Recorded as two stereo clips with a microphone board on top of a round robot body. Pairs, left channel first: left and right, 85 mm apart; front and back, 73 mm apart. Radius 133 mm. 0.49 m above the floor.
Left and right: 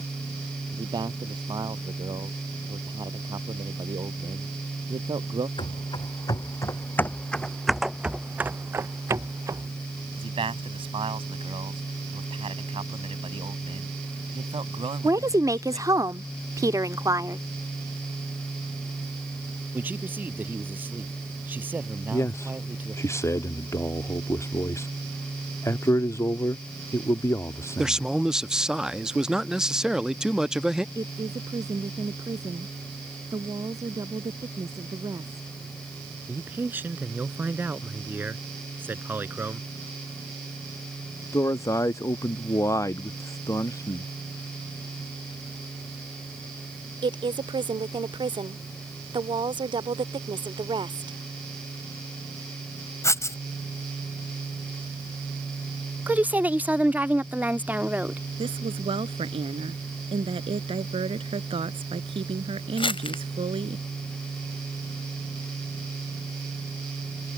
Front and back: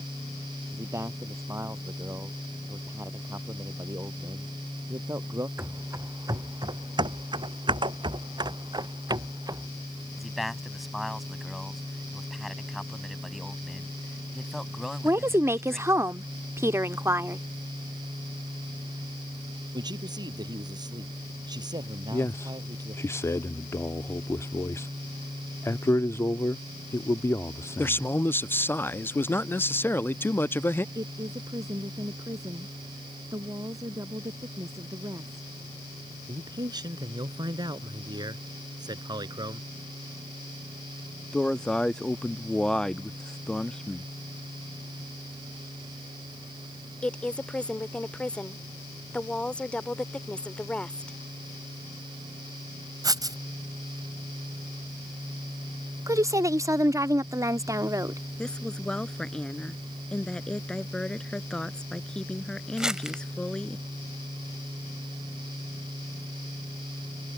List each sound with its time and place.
0.7 s a man speaking: 130° right
5.6 s running footsteps: 120° left; by 9.7 s 145° right
10.2 s a man speaking: 90° right
15.0 s a woman speaking: 135° right
19.7 s a man speaking: 160° right
22.1 s a man speaking: 40° left
27.8 s a man speaking: 15° right
30.9 s a woman speaking: 140° right
36.3 s a man speaking: 160° right
41.3 s a man speaking: 75° left
47.0 s a woman speaking: 75° right
53.0 s writing: 145° left
56.1 s a woman speaking: 155° right
58.4 s a woman speaking: 80° right
62.8 s crumpling: 100° left